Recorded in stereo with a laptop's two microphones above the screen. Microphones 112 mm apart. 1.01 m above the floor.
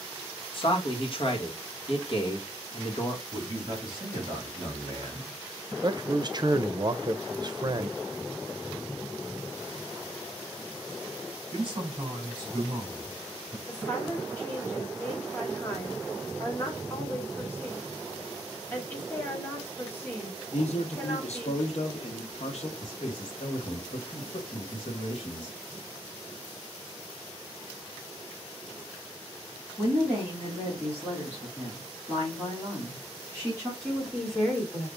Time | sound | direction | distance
0.5 | a man speaking | 50° left (ahead or behind) | 1.3 m
3.3 | a man speaking | 40° right (ahead or behind) | 2.5 m
5.8 | a man speaking | 40° right (ahead or behind) | 0.6 m
11.5 | a man speaking | 45° right (ahead or behind) | 2.5 m
13.7 | a woman speaking | 15° left (ahead or behind) | 1.6 m
20.5 | a man speaking | 75° left (ahead or behind) | 1.0 m
22.8 | a man speaking | 40° left (ahead or behind) | 1.4 m
29.8 | a woman speaking | 20° right (ahead or behind) | 1.9 m
33.8 | a woman speaking | centre (ahead or behind) | 1.7 m